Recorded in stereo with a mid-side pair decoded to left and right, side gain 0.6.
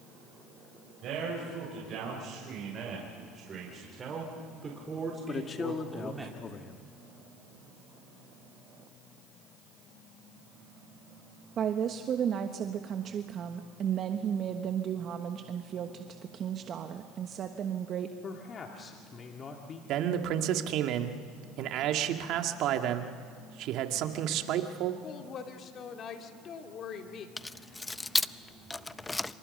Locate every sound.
1.0 s a man speaking: 55° right, 7 m; by 6.3 s 10° right, 4 m
5.3 s a man speaking: 35° left, 2.0 m
11.6 s a woman speaking: 45° right, 1.2 m
18.2 s a man speaking: 40° left, 2 m
19.9 s a man speaking: 65° right, 2 m
25.0 s a woman speaking: 45° left, 2.5 m
27.4 s keys jangling: 15° left, 0.5 m